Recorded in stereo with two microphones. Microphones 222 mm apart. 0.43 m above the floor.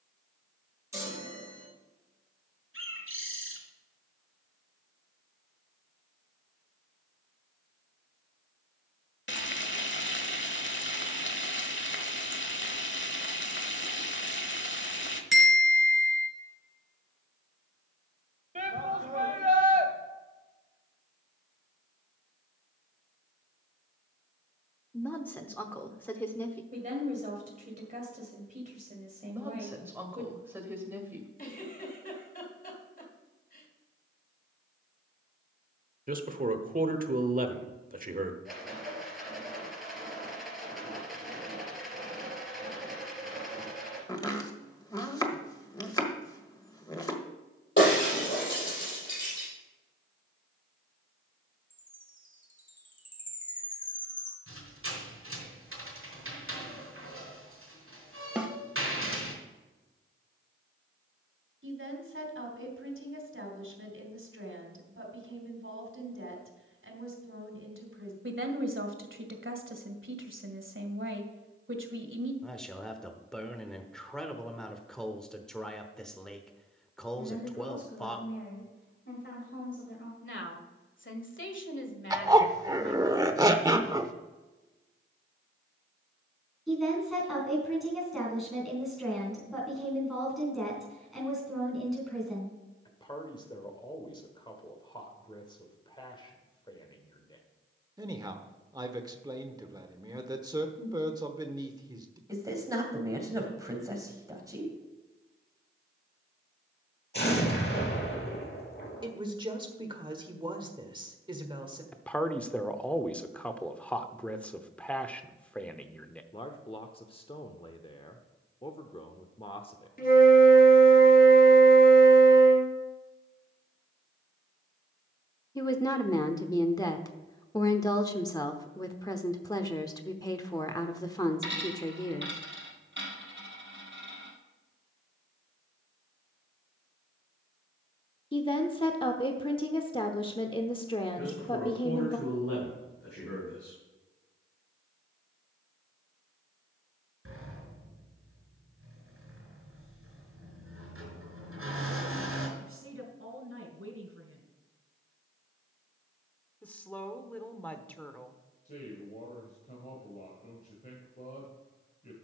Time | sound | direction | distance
0.9 | a chime | 15° right (ahead or behind) | 4.5 m
2.7 | a bird | 75° right (ahead or behind) | 2.5 m
9.3 | frying | 60° left (ahead or behind) | 1.1 m
15.3 | a bell | centre (ahead or behind) | 4 m
18.6 | a shout | 35° right (ahead or behind) | 1.6 m
24.9 | a woman speaking | 10° left (ahead or behind) | 0.9 m
26.7 | a woman speaking | 35° right (ahead or behind) | 2 m
29.2 | a woman speaking | 10° right (ahead or behind) | 1.9 m
31.4 | a giggle | 40° left (ahead or behind) | 2.5 m
36.1 | a man speaking | 40° right (ahead or behind) | 1.1 m
38.5 | a rattle | centre (ahead or behind) | 3.5 m
44.1 | chopping | 15° left (ahead or behind) | 1.2 m
47.8 | breaking glass | 55° left (ahead or behind) | 5.5 m
51.7 | a chime | 35° left (ahead or behind) | 1.6 m
54.5 | a squeak | 75° right (ahead or behind) | 3.5 m
58.4 | a snare drum | 5° right (ahead or behind) | 0.9 m
61.6 | a woman speaking | 70° right (ahead or behind) | 3 m
68.2 | a woman speaking | 65° right (ahead or behind) | 1.8 m
72.4 | a man speaking | 5° left (ahead or behind) | 1.0 m
77.2 | a woman speaking | 55° left (ahead or behind) | 2.5 m
80.2 | a woman speaking | 60° left (ahead or behind) | 1.7 m
82.1 | a zipper | 15° right (ahead or behind) | 0.8 m
86.7 | a woman speaking | centre (ahead or behind) | 3.5 m
92.8 | a man speaking | 20° left (ahead or behind) | 1.9 m
98.0 | a man speaking | 15° right (ahead or behind) | 1.0 m
102.3 | a man speaking | 15° right (ahead or behind) | 2.5 m
107.1 | an explosion | 50° left (ahead or behind) | 3.5 m
109.0 | a woman speaking | 20° right (ahead or behind) | 1.5 m
111.9 | a man speaking | 5° left (ahead or behind) | 0.7 m
116.3 | a man speaking | 25° left (ahead or behind) | 0.8 m
120.0 | a flute | 40° left (ahead or behind) | 2.5 m
125.5 | a woman speaking | 15° left (ahead or behind) | 0.9 m
131.4 | a dropped coin | 55° right (ahead or behind) | 3 m
138.3 | a woman speaking | 25° left (ahead or behind) | 0.8 m
141.2 | a man speaking | 65° left (ahead or behind) | 3.5 m
147.2 | a sliding door | 80° right | 4.5 m
152.6 | a woman speaking | 75° right (ahead or behind) | 3.5 m
156.6 | a woman speaking | 5° left (ahead or behind) | 1.0 m
158.7 | a man speaking | 40° left (ahead or behind) | 2 m